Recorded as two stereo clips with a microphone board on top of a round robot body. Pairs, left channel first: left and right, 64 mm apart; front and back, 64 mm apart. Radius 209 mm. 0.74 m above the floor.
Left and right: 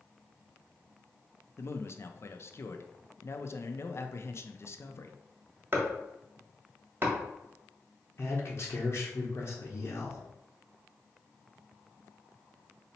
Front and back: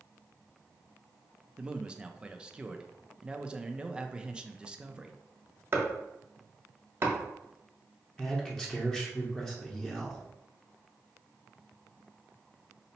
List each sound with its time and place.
1.6 s a man speaking: 110° left, 0.7 m
5.7 s chopping: 135° right, 1.5 m
8.2 s a man speaking: 75° left, 1.2 m